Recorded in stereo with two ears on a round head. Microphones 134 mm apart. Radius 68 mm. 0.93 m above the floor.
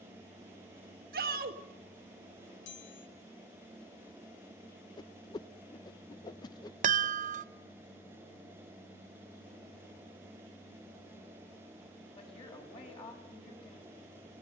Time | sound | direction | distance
1.1 | a shout | 65° right (ahead or behind) | 1.7 m
2.7 | a chime | 85° left | 4.5 m
5.0 | a whoosh | 30° left (ahead or behind) | 0.6 m
6.8 | a chime | 55° right (ahead or behind) | 0.5 m
12.2 | a woman speaking | 40° left (ahead or behind) | 6 m